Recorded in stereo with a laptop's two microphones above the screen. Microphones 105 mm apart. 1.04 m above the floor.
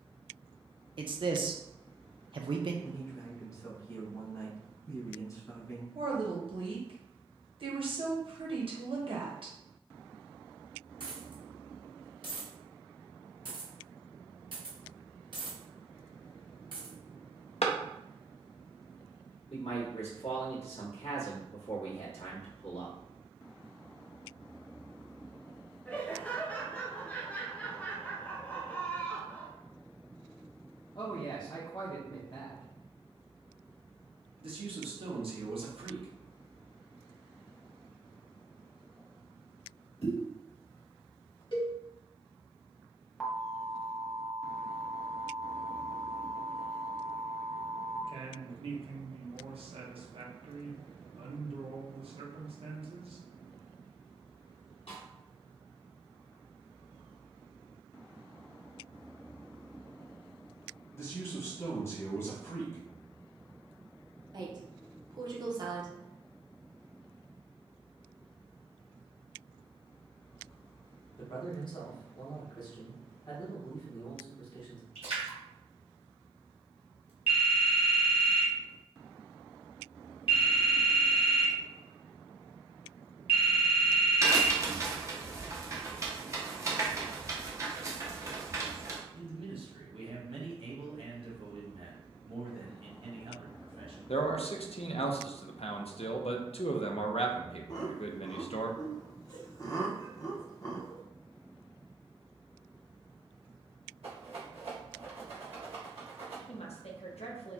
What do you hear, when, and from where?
1.0 s a man speaking: 55° right (ahead or behind), 0.6 m
2.8 s a man speaking: 30° left (ahead or behind), 1.2 m
6.0 s a woman speaking: 60° right (ahead or behind), 1.0 m
11.0 s a dropped coin: 55° right (ahead or behind), 1.7 m
17.6 s a clap: 80° left, 0.6 m
19.5 s a man speaking: 85° left, 1.6 m
25.9 s laughter: 15° left (ahead or behind), 0.9 m
30.9 s a man speaking: 45° left (ahead or behind), 0.6 m
34.4 s a man speaking: 60° right (ahead or behind), 1.2 m
40.0 s a pop: 75° left (ahead or behind), 1.7 m
41.5 s a cowbell: 55° left (ahead or behind), 1.3 m
43.2 s an alarm: centre (ahead or behind), 1.0 m
48.1 s a woman speaking: 65° right (ahead or behind), 0.9 m
54.9 s a snare drum: 80° left, 1.5 m
60.9 s a man speaking: 25° left (ahead or behind), 1.3 m
64.3 s a woman speaking: 40° right (ahead or behind), 0.8 m
71.2 s a man speaking: 45° left (ahead or behind), 1.1 m
75.0 s a splash: 80° right, 1.9 m
77.3 s a phone ringing: 65° left (ahead or behind), 1.0 m
84.2 s a crack: 30° right (ahead or behind), 0.7 m
89.1 s a man speaking: 60° right (ahead or behind), 1.0 m
94.1 s a man speaking: 75° left (ahead or behind), 0.6 m
97.7 s laughter: 35° left (ahead or behind), 0.9 m
104.0 s a rattle: 75° right (ahead or behind), 1.6 m
106.5 s a woman speaking: 80° left, 0.8 m